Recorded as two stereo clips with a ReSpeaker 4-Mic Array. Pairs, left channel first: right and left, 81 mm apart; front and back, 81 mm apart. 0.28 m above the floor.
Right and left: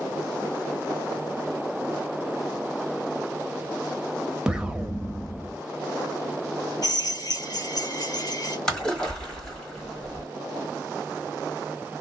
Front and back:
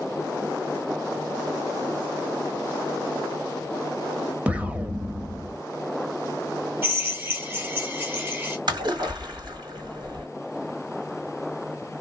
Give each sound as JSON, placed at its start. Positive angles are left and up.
{"t": 4.5, "sound": "an explosion", "azimuth_deg": 150, "distance_m": 0.7}
{"t": 6.8, "sound": "a drill", "azimuth_deg": -120, "distance_m": 2.5}
{"t": 8.7, "sound": "a splash", "azimuth_deg": -170, "distance_m": 3.0}